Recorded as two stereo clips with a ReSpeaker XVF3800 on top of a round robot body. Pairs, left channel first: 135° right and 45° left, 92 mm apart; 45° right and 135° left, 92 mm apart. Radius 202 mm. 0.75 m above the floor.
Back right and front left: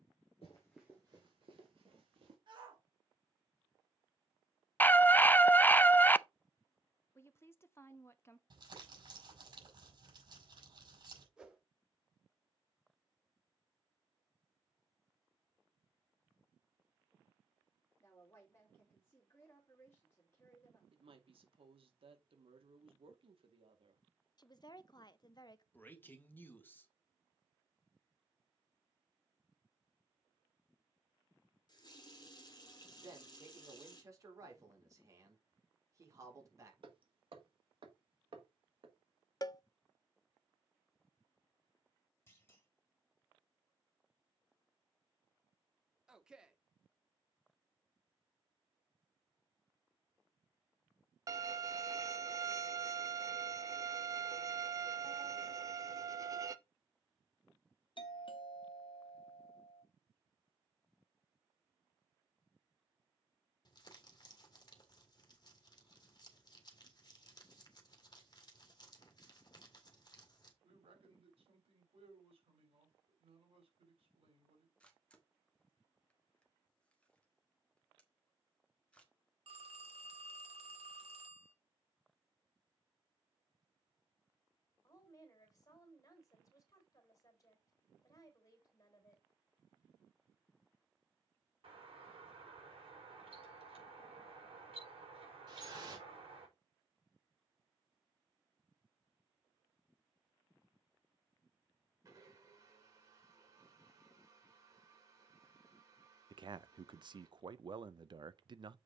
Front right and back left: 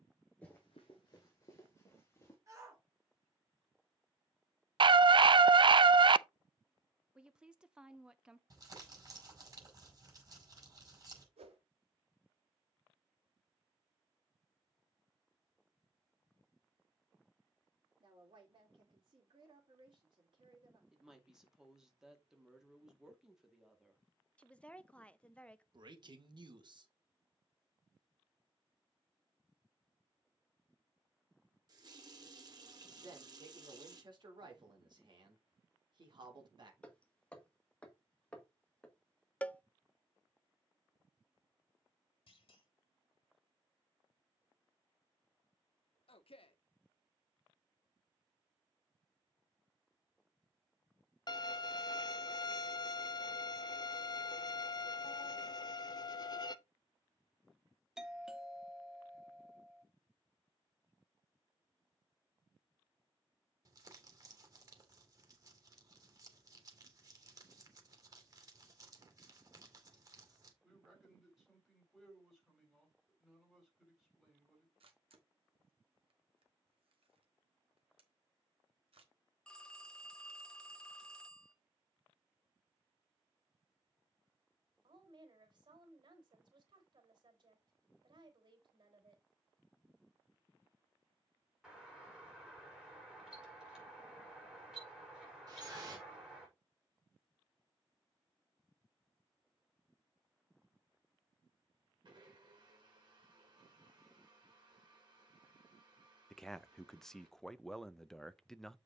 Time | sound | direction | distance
0.4 | running footsteps | 120° right | 0.7 m
2.5 | a shout | 80° left | 3.5 m
4.8 | a scream | 155° left | 0.6 m
7.2 | a woman speaking | 155° right | 1.1 m
8.5 | crumpling | 85° left | 6 m
11.4 | a whoosh | 125° left | 1.0 m
18.0 | a woman speaking | 165° left | 3 m
20.9 | a woman speaking | 50° left | 2 m
24.4 | a woman speaking | 120° right | 0.9 m
25.7 | a man speaking | 160° left | 2.0 m
31.7 | a running tap | straight behind | 1.6 m
33.0 | a man speaking | 100° left | 3.5 m
36.8 | hammering | 30° left | 1.8 m
39.4 | a cowbell | 115° right | 0.6 m
42.3 | a clunk | 70° right | 1.8 m
46.1 | a man speaking | 35° right | 1.3 m
51.3 | a violin | 5° right | 0.8 m
58.0 | a doorbell | 140° right | 1.5 m
63.6 | crumpling | 175° right | 2 m
70.6 | a man speaking | 50° left | 4.5 m
74.8 | a camera shutter | 145° left | 1.8 m
79.5 | a phone ringing | 35° left | 1.3 m
84.8 | a woman speaking | 170° left | 3 m
91.6 | a doorbell | 50° left | 5.5 m
95.5 | dripping | 85° left | 4.5 m
102.0 | a blender | 95° left | 4.5 m
106.3 | a man speaking | 40° left | 0.7 m